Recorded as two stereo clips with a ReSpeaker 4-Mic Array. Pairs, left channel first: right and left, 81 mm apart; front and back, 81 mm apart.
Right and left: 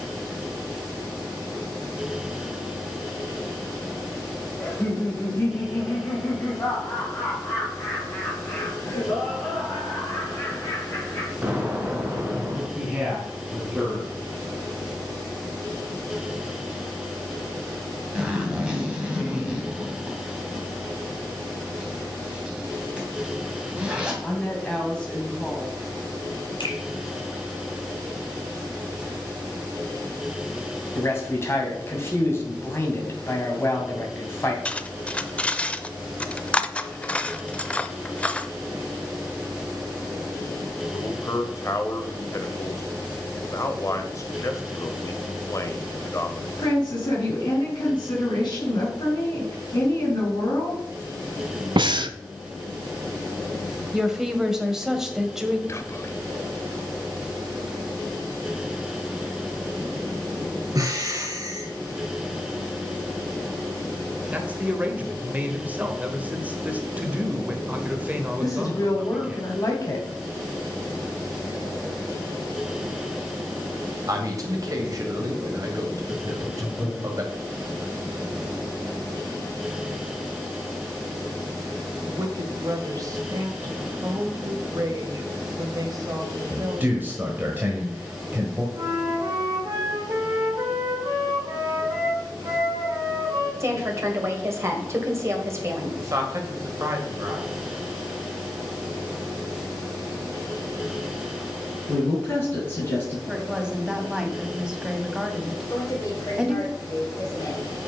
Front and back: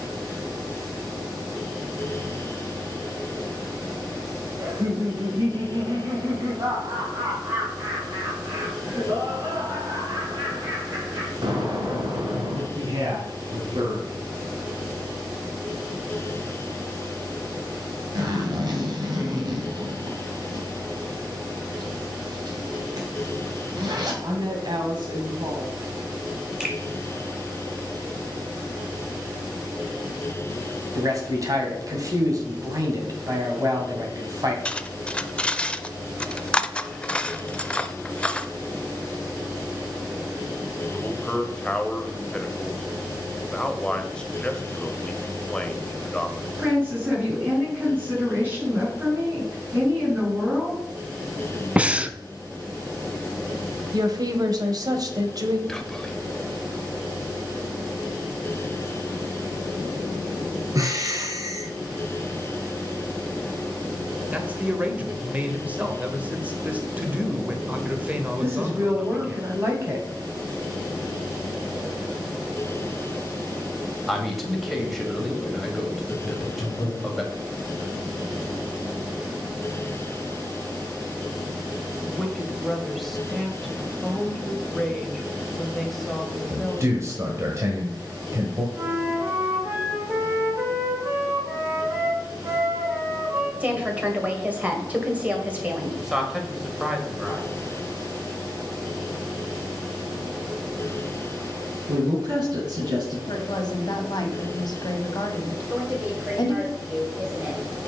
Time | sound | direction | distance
4.6 | laughter | 155° right | 1.6 m
11.4 | an explosion | 160° left | 2 m
12.8 | a man speaking | 165° left | 3 m
18.1 | a zipper | 165° left | 2.5 m
24.2 | a woman speaking | 170° right | 2 m
26.6 | a finger snap | 100° right | 4 m
30.9 | a man speaking | 145° right | 2.5 m
34.6 | cutlery clinking | 45° right | 0.5 m
40.9 | a man speaking | 70° right | 1.1 m
46.6 | a woman speaking | 115° right | 5.5 m
51.8 | breathing | 105° left | 0.5 m
53.9 | a woman speaking | 170° left | 1.4 m
55.7 | whispering | 80° right | 1.0 m
60.8 | breathing | 135° left | 2 m
64.3 | a man speaking | 135° left | 1.3 m
68.4 | a woman speaking | 125° right | 3 m
74.1 | a man speaking | 90° left | 2 m
76.2 | laughter | 10° left | 2 m
82.0 | a woman speaking | 90° left | 1.8 m
86.5 | a man speaking | 145° left | 1.4 m
88.7 | a flute | 125° left | 3 m
93.6 | a woman speaking | 120° left | 1.8 m
96.0 | a man speaking | 100° left | 1.9 m
101.9 | a woman speaking | 155° right | 6 m
103.3 | a woman speaking | 10° left | 1.9 m
105.5 | a woman speaking | 115° right | 1.9 m